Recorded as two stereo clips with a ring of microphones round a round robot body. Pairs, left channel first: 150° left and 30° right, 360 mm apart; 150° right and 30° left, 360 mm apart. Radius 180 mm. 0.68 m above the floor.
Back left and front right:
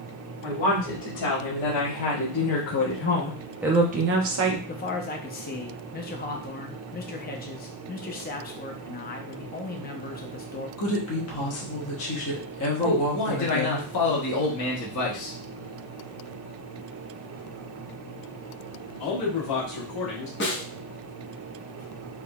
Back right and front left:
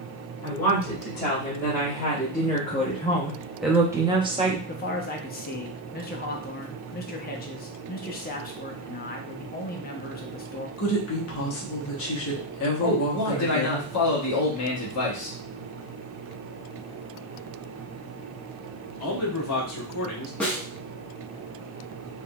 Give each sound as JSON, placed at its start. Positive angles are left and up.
{"t": 0.4, "sound": "a woman speaking", "azimuth_deg": 145, "distance_m": 1.8}
{"t": 4.7, "sound": "a man speaking", "azimuth_deg": 180, "distance_m": 0.6}
{"t": 10.8, "sound": "a woman speaking", "azimuth_deg": 175, "distance_m": 1.1}
{"t": 12.8, "sound": "a man speaking", "azimuth_deg": 175, "distance_m": 1.0}
{"t": 19.0, "sound": "a man speaking", "azimuth_deg": 170, "distance_m": 1.5}
{"t": 20.4, "sound": "a snare drum", "azimuth_deg": 125, "distance_m": 1.1}